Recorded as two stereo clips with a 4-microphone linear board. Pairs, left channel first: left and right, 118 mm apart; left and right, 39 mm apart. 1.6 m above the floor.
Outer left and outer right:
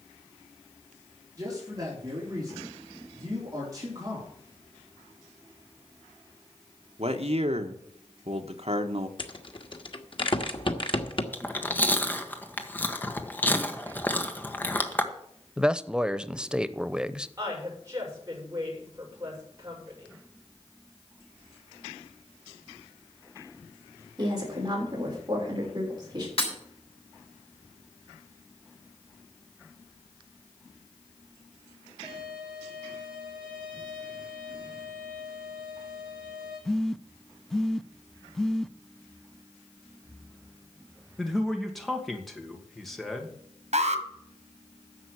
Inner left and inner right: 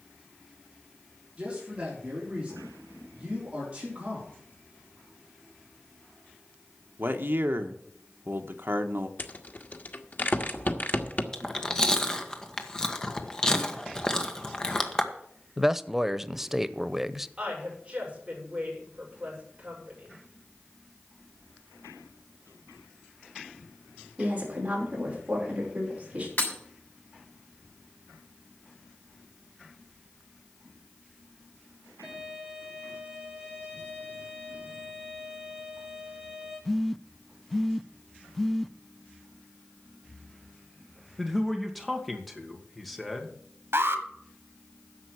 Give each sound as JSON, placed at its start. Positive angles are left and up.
{"t": 1.4, "sound": "a man speaking", "side_deg": -30, "distance_m": 4.0}
{"t": 7.0, "sound": "a man speaking", "side_deg": -65, "distance_m": 1.3}
{"t": 9.2, "sound": "a rattle", "side_deg": 45, "distance_m": 1.3}
{"t": 11.3, "sound": "chewing", "side_deg": 15, "distance_m": 1.4}
{"t": 15.6, "sound": "a man speaking", "side_deg": -5, "distance_m": 0.6}
{"t": 17.4, "sound": "a woman speaking", "side_deg": -25, "distance_m": 7.5}
{"t": 24.2, "sound": "a woman speaking", "side_deg": -35, "distance_m": 6.0}
{"t": 26.4, "sound": "breaking glass", "side_deg": 50, "distance_m": 6.0}
{"t": 32.0, "sound": "a violin", "side_deg": -10, "distance_m": 5.5}
{"t": 36.6, "sound": "a phone buzzing", "side_deg": 5, "distance_m": 0.5}
{"t": 41.2, "sound": "a man speaking", "side_deg": 0, "distance_m": 1.6}
{"t": 43.7, "sound": "an alarm", "side_deg": -80, "distance_m": 1.4}